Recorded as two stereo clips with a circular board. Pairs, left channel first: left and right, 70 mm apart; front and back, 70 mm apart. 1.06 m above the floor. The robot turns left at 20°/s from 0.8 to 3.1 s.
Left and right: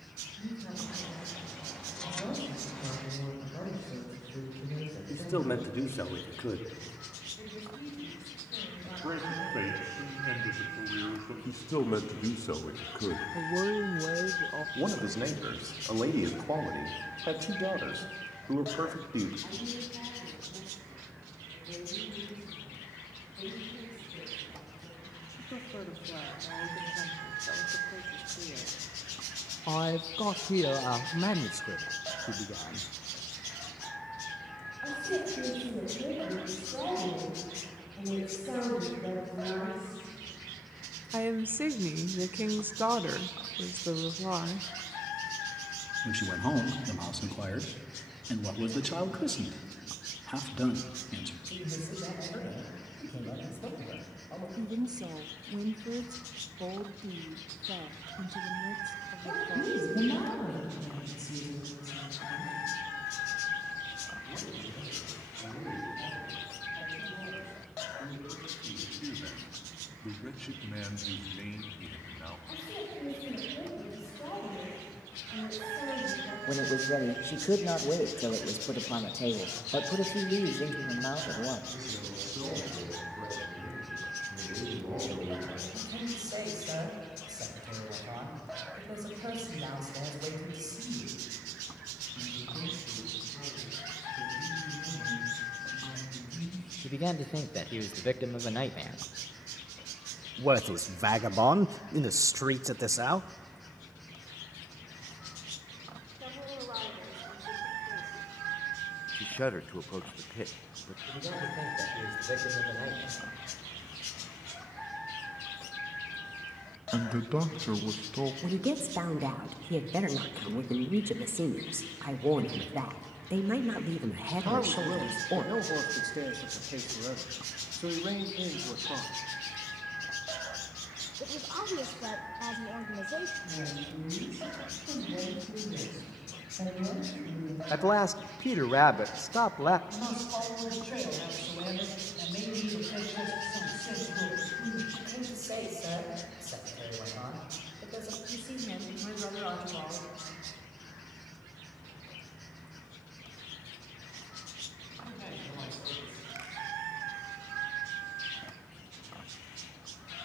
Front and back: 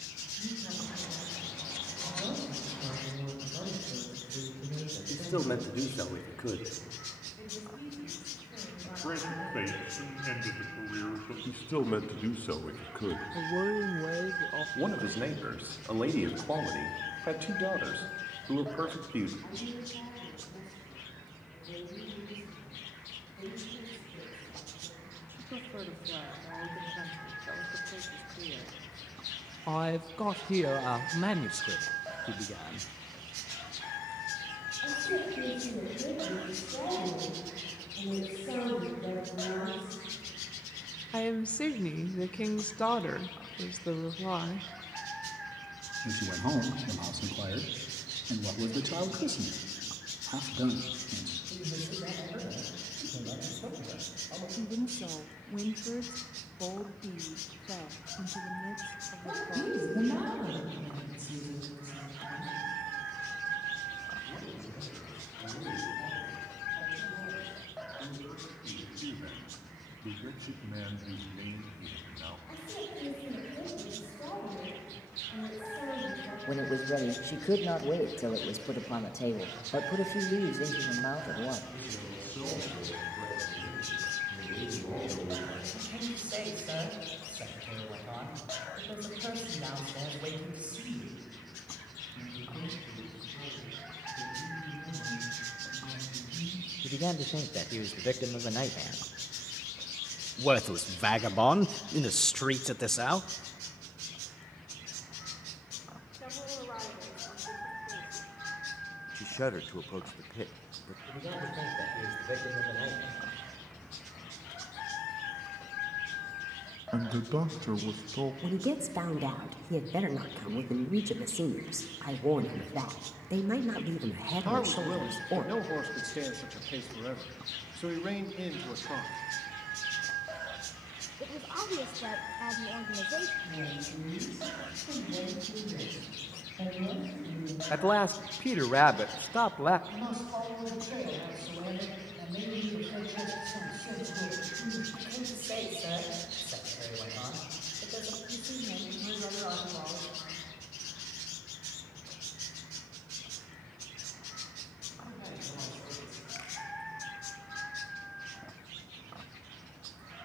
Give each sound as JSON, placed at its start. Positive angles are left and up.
{"t": 0.4, "sound": "a woman speaking", "azimuth_deg": 100, "distance_m": 6.5}
{"t": 2.2, "sound": "a woman speaking", "azimuth_deg": 155, "distance_m": 5.5}
{"t": 5.1, "sound": "a man speaking", "azimuth_deg": 40, "distance_m": 1.9}
{"t": 7.4, "sound": "a woman speaking", "azimuth_deg": 50, "distance_m": 5.5}
{"t": 8.8, "sound": "a man speaking", "azimuth_deg": -60, "distance_m": 2.5}
{"t": 11.4, "sound": "a man speaking", "azimuth_deg": 65, "distance_m": 1.6}
{"t": 13.3, "sound": "a woman speaking", "azimuth_deg": -135, "distance_m": 0.5}
{"t": 14.8, "sound": "a man speaking", "azimuth_deg": -120, "distance_m": 1.8}
{"t": 19.4, "sound": "a woman speaking", "azimuth_deg": -15, "distance_m": 7.5}
{"t": 25.3, "sound": "a woman speaking", "azimuth_deg": 125, "distance_m": 2.0}
{"t": 29.7, "sound": "a man speaking", "azimuth_deg": 80, "distance_m": 0.5}
{"t": 34.8, "sound": "a woman speaking", "azimuth_deg": -5, "distance_m": 6.0}
{"t": 41.1, "sound": "a woman speaking", "azimuth_deg": -60, "distance_m": 0.8}
{"t": 46.0, "sound": "a man speaking", "azimuth_deg": 175, "distance_m": 2.0}
{"t": 51.5, "sound": "a man speaking", "azimuth_deg": 145, "distance_m": 6.5}
{"t": 54.6, "sound": "a woman speaking", "azimuth_deg": -70, "distance_m": 1.0}
{"t": 59.2, "sound": "a woman speaking", "azimuth_deg": 120, "distance_m": 8.5}
{"t": 64.2, "sound": "a man speaking", "azimuth_deg": 45, "distance_m": 8.5}
{"t": 69.0, "sound": "a man speaking", "azimuth_deg": 175, "distance_m": 2.5}
{"t": 72.5, "sound": "a woman speaking", "azimuth_deg": 40, "distance_m": 7.5}
{"t": 76.5, "sound": "a man speaking", "azimuth_deg": 45, "distance_m": 1.4}
{"t": 81.7, "sound": "a man speaking", "azimuth_deg": -65, "distance_m": 7.5}
{"t": 85.7, "sound": "a man speaking", "azimuth_deg": -110, "distance_m": 5.5}
{"t": 92.2, "sound": "a man speaking", "azimuth_deg": 5, "distance_m": 9.0}
{"t": 96.8, "sound": "a man speaking", "azimuth_deg": 35, "distance_m": 0.9}
{"t": 100.4, "sound": "a man speaking", "azimuth_deg": -80, "distance_m": 0.5}
{"t": 106.2, "sound": "a woman speaking", "azimuth_deg": -65, "distance_m": 4.0}
{"t": 109.2, "sound": "a man speaking", "azimuth_deg": 30, "distance_m": 0.5}
{"t": 111.1, "sound": "a man speaking", "azimuth_deg": -135, "distance_m": 3.5}
{"t": 116.9, "sound": "a man speaking", "azimuth_deg": -165, "distance_m": 1.1}
{"t": 118.4, "sound": "a woman speaking", "azimuth_deg": -140, "distance_m": 1.5}
{"t": 124.5, "sound": "a man speaking", "azimuth_deg": -95, "distance_m": 1.6}
{"t": 131.2, "sound": "a woman speaking", "azimuth_deg": -115, "distance_m": 0.9}
{"t": 133.4, "sound": "a woman speaking", "azimuth_deg": -135, "distance_m": 6.5}
{"t": 137.7, "sound": "a man speaking", "azimuth_deg": 60, "distance_m": 0.7}
{"t": 139.9, "sound": "a woman speaking", "azimuth_deg": 170, "distance_m": 7.0}
{"t": 144.9, "sound": "a man speaking", "azimuth_deg": -120, "distance_m": 5.5}
{"t": 148.3, "sound": "a woman speaking", "azimuth_deg": 175, "distance_m": 6.5}
{"t": 155.0, "sound": "a man speaking", "azimuth_deg": 25, "distance_m": 8.5}
{"t": 156.3, "sound": "a finger snap", "azimuth_deg": -45, "distance_m": 9.0}